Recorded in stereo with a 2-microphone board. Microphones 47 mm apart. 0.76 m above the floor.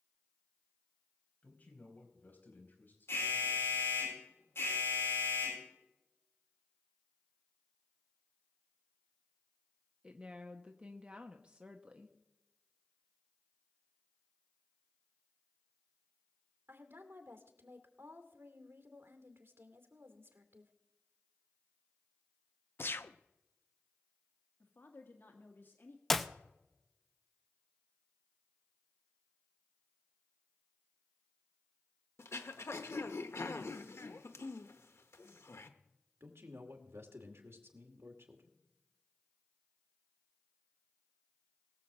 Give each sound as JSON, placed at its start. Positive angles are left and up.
{"t": 1.4, "sound": "a man speaking", "side_deg": 35, "distance_m": 4.0}
{"t": 3.1, "sound": "an alarm", "side_deg": 70, "distance_m": 7.5}
{"t": 10.0, "sound": "a woman speaking", "side_deg": -25, "distance_m": 1.0}
{"t": 16.7, "sound": "a woman speaking", "side_deg": -70, "distance_m": 2.5}
{"t": 22.8, "sound": "a gunshot", "side_deg": 55, "distance_m": 0.6}
{"t": 24.6, "sound": "a woman speaking", "side_deg": 50, "distance_m": 1.5}
{"t": 26.1, "sound": "a clap", "side_deg": 5, "distance_m": 0.6}
{"t": 32.2, "sound": "throat clearing", "side_deg": 85, "distance_m": 1.0}
{"t": 36.2, "sound": "a man speaking", "side_deg": -70, "distance_m": 2.5}